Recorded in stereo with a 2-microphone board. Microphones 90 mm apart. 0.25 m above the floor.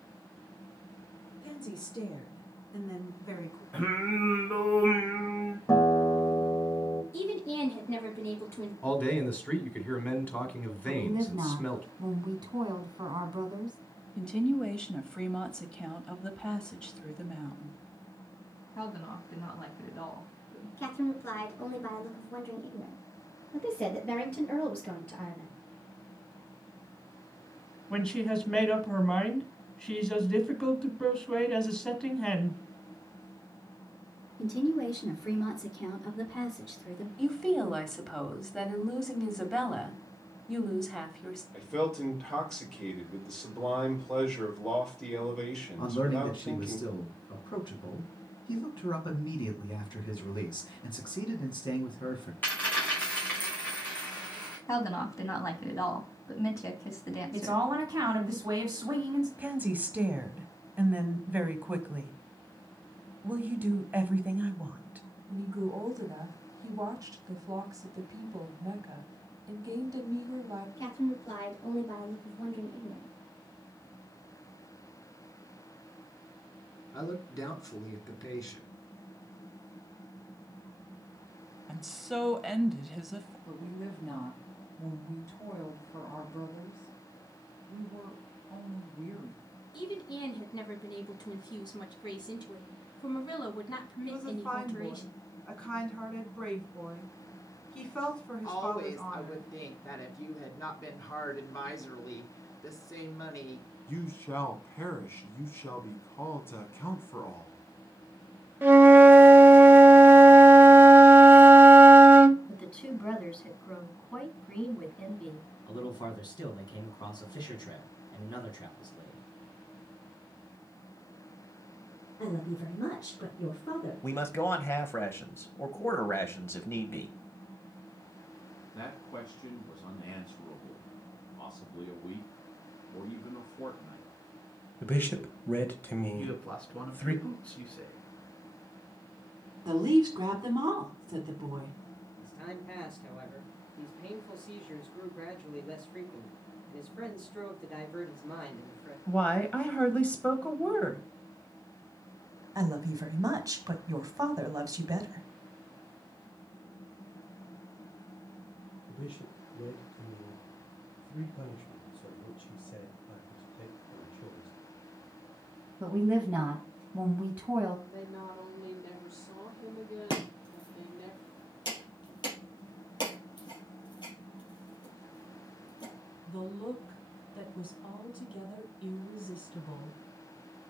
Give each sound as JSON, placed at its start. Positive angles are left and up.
{"t": 1.4, "sound": "a woman speaking", "side_deg": 55, "distance_m": 3.5}
{"t": 3.7, "sound": "singing", "side_deg": 15, "distance_m": 4.5}
{"t": 5.7, "sound": "a guitar", "side_deg": 40, "distance_m": 2.5}
{"t": 7.1, "sound": "a woman speaking", "side_deg": 30, "distance_m": 5.0}
{"t": 8.8, "sound": "a man speaking", "side_deg": 20, "distance_m": 1.7}
{"t": 10.8, "sound": "a woman speaking", "side_deg": -55, "distance_m": 2.5}
{"t": 14.2, "sound": "a woman speaking", "side_deg": 10, "distance_m": 1.1}
{"t": 18.8, "sound": "a woman speaking", "side_deg": 45, "distance_m": 2.0}
{"t": 20.8, "sound": "a woman speaking", "side_deg": 30, "distance_m": 3.0}
{"t": 23.5, "sound": "a woman speaking", "side_deg": 15, "distance_m": 5.0}
{"t": 27.9, "sound": "a woman speaking", "side_deg": 10, "distance_m": 1.8}
{"t": 34.4, "sound": "a woman speaking", "side_deg": 45, "distance_m": 2.5}
{"t": 37.2, "sound": "a woman speaking", "side_deg": 5, "distance_m": 1.5}
{"t": 41.5, "sound": "a man speaking", "side_deg": 10, "distance_m": 5.5}
{"t": 45.8, "sound": "a man speaking", "side_deg": 60, "distance_m": 2.5}
{"t": 52.4, "sound": "a dropped coin", "side_deg": 20, "distance_m": 3.5}
{"t": 54.7, "sound": "a woman speaking", "side_deg": 40, "distance_m": 1.9}
{"t": 57.3, "sound": "a woman speaking", "side_deg": -40, "distance_m": 1.5}
{"t": 59.4, "sound": "a woman speaking", "side_deg": -20, "distance_m": 1.3}
{"t": 65.3, "sound": "a woman speaking", "side_deg": -40, "distance_m": 1.9}
{"t": 70.8, "sound": "a woman speaking", "side_deg": 40, "distance_m": 4.5}
{"t": 76.9, "sound": "a man speaking", "side_deg": 45, "distance_m": 2.5}
{"t": 81.7, "sound": "a woman speaking", "side_deg": 0, "distance_m": 0.9}
{"t": 83.5, "sound": "a woman speaking", "side_deg": 30, "distance_m": 5.0}
{"t": 89.7, "sound": "a woman speaking", "side_deg": 55, "distance_m": 2.5}
{"t": 94.0, "sound": "a woman speaking", "side_deg": 10, "distance_m": 2.5}
{"t": 98.4, "sound": "a woman speaking", "side_deg": 40, "distance_m": 2.0}
{"t": 103.9, "sound": "a man speaking", "side_deg": 25, "distance_m": 1.9}
{"t": 108.6, "sound": "a flute", "side_deg": -25, "distance_m": 0.7}
{"t": 112.5, "sound": "a woman speaking", "side_deg": 15, "distance_m": 2.0}
{"t": 115.7, "sound": "a man speaking", "side_deg": 55, "distance_m": 2.5}
{"t": 122.2, "sound": "a woman speaking", "side_deg": 45, "distance_m": 4.0}
{"t": 124.0, "sound": "a man speaking", "side_deg": 30, "distance_m": 1.1}
{"t": 128.8, "sound": "a man speaking", "side_deg": 55, "distance_m": 2.0}
{"t": 134.8, "sound": "a man speaking", "side_deg": 20, "distance_m": 1.2}
{"t": 136.2, "sound": "a man speaking", "side_deg": 15, "distance_m": 3.0}
{"t": 139.7, "sound": "a woman speaking", "side_deg": -50, "distance_m": 2.0}
{"t": 142.2, "sound": "a man speaking", "side_deg": 15, "distance_m": 5.0}
{"t": 149.1, "sound": "a woman speaking", "side_deg": 15, "distance_m": 1.4}
{"t": 152.6, "sound": "a woman speaking", "side_deg": -45, "distance_m": 1.6}
{"t": 158.9, "sound": "a man speaking", "side_deg": 75, "distance_m": 5.0}
{"t": 165.8, "sound": "a woman speaking", "side_deg": -20, "distance_m": 1.5}
{"t": 167.9, "sound": "a woman speaking", "side_deg": 35, "distance_m": 5.0}
{"t": 170.1, "sound": "chopping", "side_deg": 60, "distance_m": 3.5}
{"t": 176.3, "sound": "a woman speaking", "side_deg": 75, "distance_m": 5.0}